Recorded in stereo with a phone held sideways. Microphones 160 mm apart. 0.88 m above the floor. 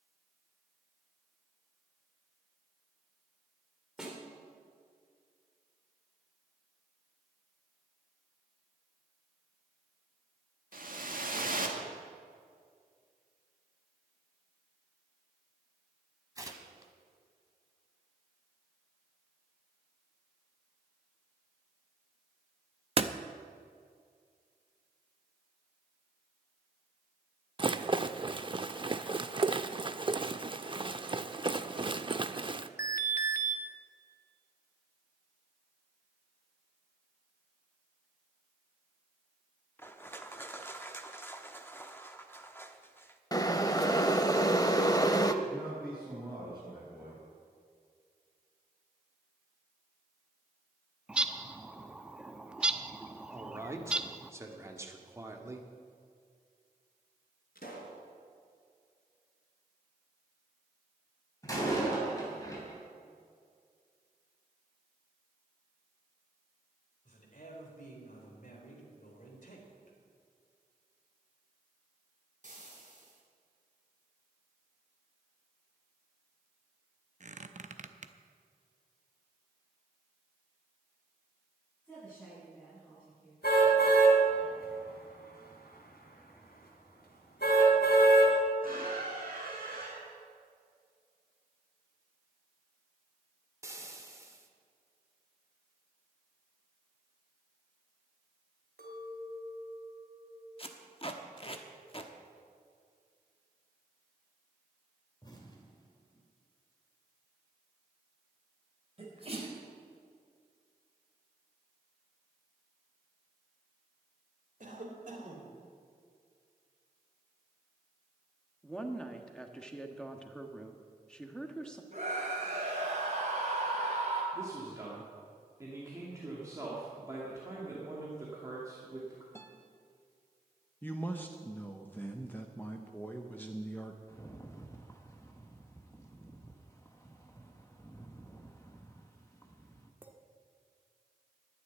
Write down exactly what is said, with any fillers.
Said Ransford quietly. With an air of being neither married nor entangled. Said the shady man, Montague. One night, after she had gone to her room, she heard her son. This was done, and he came to himself by the time that one of the carts with the... You must know, then, that my boy was in the ark.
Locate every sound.
4.0 s a snare drum: 5° right (ahead or behind), 3.5 m
10.7 s a whoosh: 60° right (ahead or behind), 1.7 m
16.4 s tearing paper: 20° right (ahead or behind), 1.5 m
23.0 s a door slam: 40° right (ahead or behind), 0.7 m
27.6 s a rattle: 30° right (ahead or behind), 0.5 m
32.8 s an alarm: 70° left (ahead or behind), 1.4 m
39.8 s crushing: 15° left (ahead or behind), 0.9 m
43.3 s boiling: 25° left (ahead or behind), 0.7 m
45.4 s a man speaking: 10° right (ahead or behind), 6 m
51.1 s a bird: 5° right (ahead or behind), 0.7 m
53.3 s a man speaking: 20° right (ahead or behind), 1.7 m
57.5 s a pop: 75° left (ahead or behind), 3 m
61.4 s a door slam: 20° left (ahead or behind), 3.5 m
67.0 s a man speaking: 55° left (ahead or behind), 4 m
72.4 s frying: 55° right (ahead or behind), 3 m
77.2 s a squeak: 50° right (ahead or behind), 0.7 m
81.8 s a woman speaking: 5° left (ahead or behind), 7.5 m
83.4 s a car horn: 80° left, 3 m
88.6 s a squeak: 65° right (ahead or behind), 7 m
93.6 s frying: 20° right (ahead or behind), 1.3 m
98.8 s a clink: 75° right (ahead or behind), 2.5 m
100.6 s tape being pulled: 35° left (ahead or behind), 1.2 m
105.2 s an explosion: 25° left (ahead or behind), 3 m
109.0 s a sneeze: 40° right (ahead or behind), 4 m
114.6 s a cough: 55° right (ahead or behind), 3 m
118.6 s a woman speaking: 5° left (ahead or behind), 1.4 m
121.9 s a scream: 50° right (ahead or behind), 5.5 m
124.3 s a man speaking: 20° right (ahead or behind), 2.5 m
129.3 s a guitar: 15° left (ahead or behind), 1.3 m
130.8 s a man speaking: 10° left (ahead or behind), 0.9 m
134.1 s a rattle: 20° left (ahead or behind), 1.2 m
140.0 s a clink: 10° right (ahead or behind), 1.3 m